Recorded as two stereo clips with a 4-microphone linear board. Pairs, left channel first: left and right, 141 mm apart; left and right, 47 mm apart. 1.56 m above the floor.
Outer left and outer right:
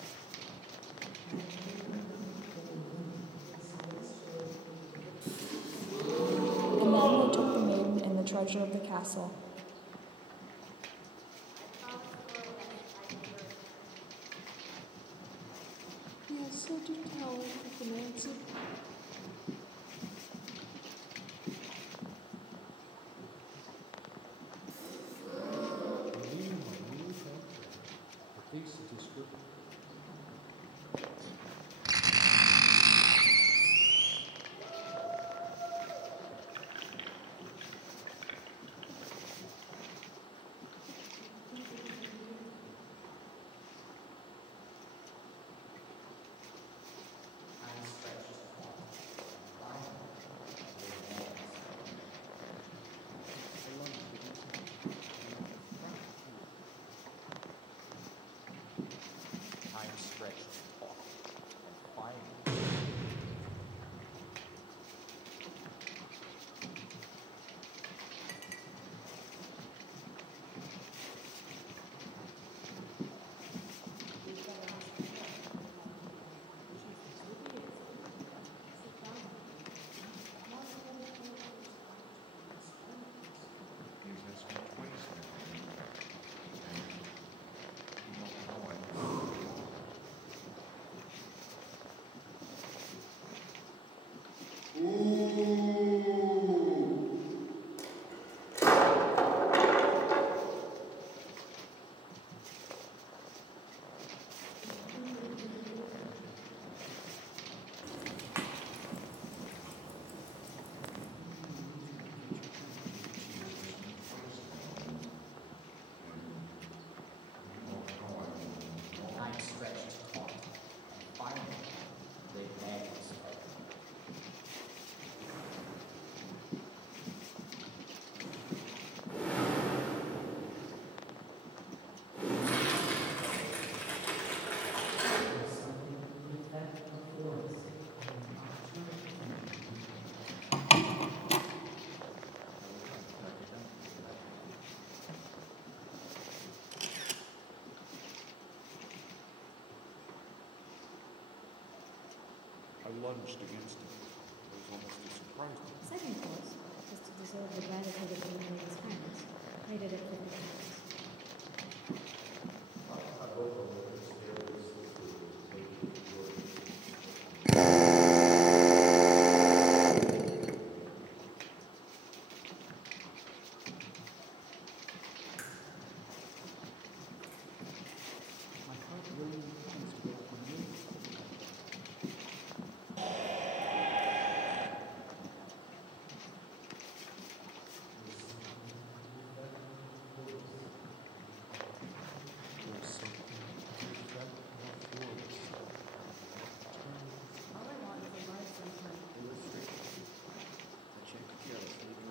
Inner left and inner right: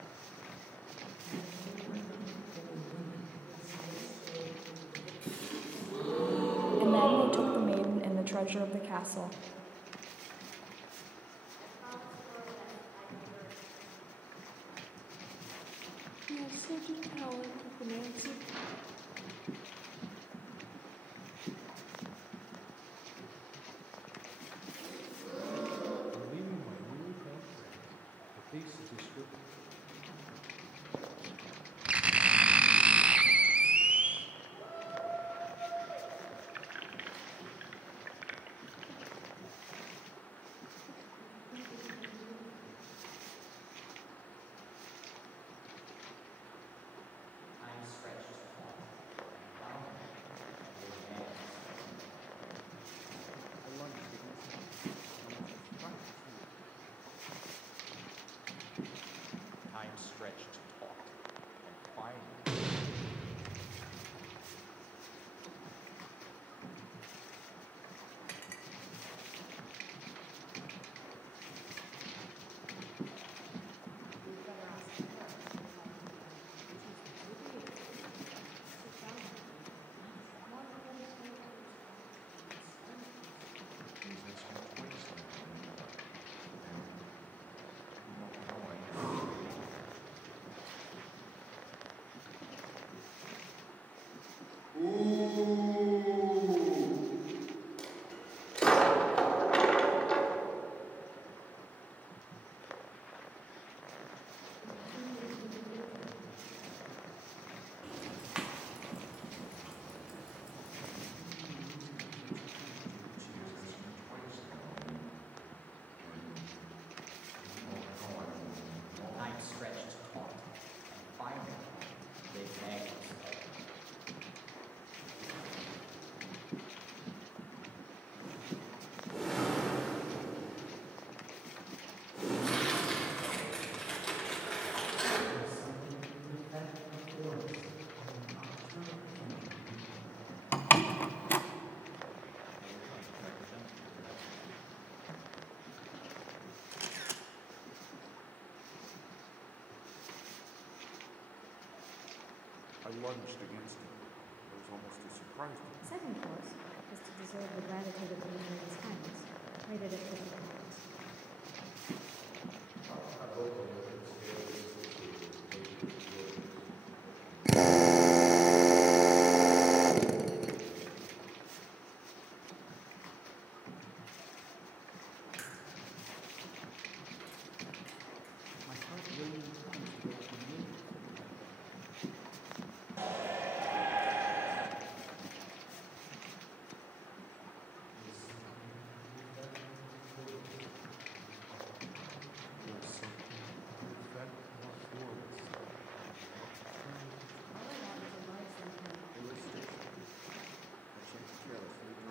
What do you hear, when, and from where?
1.2 s a woman speaking: 80° left, 3.5 m; by 3.4 s 30° left (ahead or behind), 1.5 m
3.5 s a woman speaking: 50° right (ahead or behind), 4.5 m
5.2 s a gasp: 35° left (ahead or behind), 4.5 m
6.8 s a woman speaking: 35° right (ahead or behind), 0.7 m
11.6 s a woman speaking: 5° right (ahead or behind), 5.5 m
16.3 s a woman speaking: 35° left (ahead or behind), 0.8 m
18.4 s a whoosh: 45° right (ahead or behind), 2.5 m
24.7 s a gasp: 20° right (ahead or behind), 2 m
26.1 s a man speaking: 35° right (ahead or behind), 0.8 m
29.3 s writing: 25° right (ahead or behind), 0.6 m
34.5 s a shout: 75° left (ahead or behind), 2.5 m
36.5 s keys jangling: 40° right (ahead or behind), 0.7 m
41.2 s a man speaking: 65° left (ahead or behind), 6.5 m
47.5 s a man speaking: 40° left (ahead or behind), 4.5 m
53.6 s a man speaking: 80° left, 0.6 m
59.7 s a man speaking: 30° left (ahead or behind), 0.9 m
62.5 s an explosion: 15° right (ahead or behind), 1.2 m
68.3 s a clink: 55° left (ahead or behind), 1.1 m
74.2 s a woman speaking: 55° right (ahead or behind), 1.6 m
77.2 s a woman speaking: 40° right (ahead or behind), 1.5 m
80.5 s a woman speaking: 40° right (ahead or behind), 3 m
84.0 s a man speaking: 5° left (ahead or behind), 1.7 m
88.9 s breathing: 75° right (ahead or behind), 6 m
94.7 s a shout: 75° right (ahead or behind), 4 m
97.8 s a dropped coin: 20° left (ahead or behind), 1.6 m
104.6 s a man speaking: 70° left (ahead or behind), 6 m
107.8 s ticking: 20° right (ahead or behind), 1.9 m
111.2 s a man speaking: 75° right (ahead or behind), 1.8 m
113.3 s a man speaking: 70° right (ahead or behind), 3.5 m
119.1 s a man speaking: 30° right (ahead or behind), 2 m
125.1 s a whoosh: 20° right (ahead or behind), 1.5 m
129.1 s a whoosh: 10° left (ahead or behind), 3 m
132.4 s tearing paper: 15° left (ahead or behind), 3.5 m
135.3 s a man speaking: 70° right (ahead or behind), 5.5 m
140.5 s a door slam: 50° left (ahead or behind), 0.6 m
142.6 s a man speaking: 25° right (ahead or behind), 1.4 m
145.1 s a snare drum: 75° left (ahead or behind), 0.7 m
146.7 s a camera shutter: 60° right (ahead or behind), 0.8 m
152.8 s a man speaking: 55° right (ahead or behind), 1.0 m
155.8 s a woman speaking: 55° right (ahead or behind), 1.5 m
162.8 s a man speaking: 40° left (ahead or behind), 5 m
167.4 s a drill: 5° right (ahead or behind), 0.6 m
175.4 s a crack: centre (ahead or behind), 4.5 m
178.7 s a man speaking: 35° right (ahead or behind), 1.1 m
183.0 s a shout: 55° right (ahead or behind), 1.4 m
187.9 s a man speaking: 50° left (ahead or behind), 6 m
192.7 s a man speaking: 40° right (ahead or behind), 1.3 m
197.5 s a woman speaking: 15° left (ahead or behind), 1.4 m
199.1 s a man speaking: 70° right (ahead or behind), 1.2 m